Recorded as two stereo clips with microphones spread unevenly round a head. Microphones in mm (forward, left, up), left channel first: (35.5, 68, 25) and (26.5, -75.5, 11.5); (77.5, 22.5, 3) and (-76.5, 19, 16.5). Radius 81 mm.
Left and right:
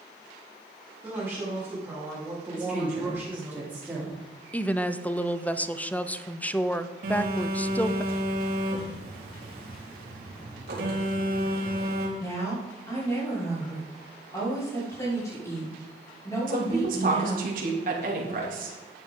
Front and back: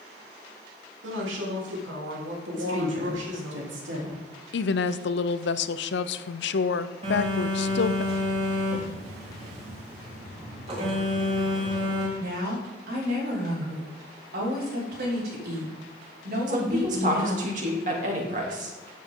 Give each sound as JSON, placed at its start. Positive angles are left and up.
{"t": 1.0, "sound": "a woman speaking", "azimuth_deg": -170, "distance_m": 4.0}
{"t": 2.5, "sound": "a woman speaking", "azimuth_deg": -175, "distance_m": 4.0}
{"t": 4.5, "sound": "a woman speaking", "azimuth_deg": 5, "distance_m": 0.7}
{"t": 7.0, "sound": "a phone buzzing", "azimuth_deg": -120, "distance_m": 4.5}
{"t": 12.2, "sound": "a woman speaking", "azimuth_deg": 160, "distance_m": 5.5}
{"t": 16.5, "sound": "a woman speaking", "azimuth_deg": -135, "distance_m": 3.0}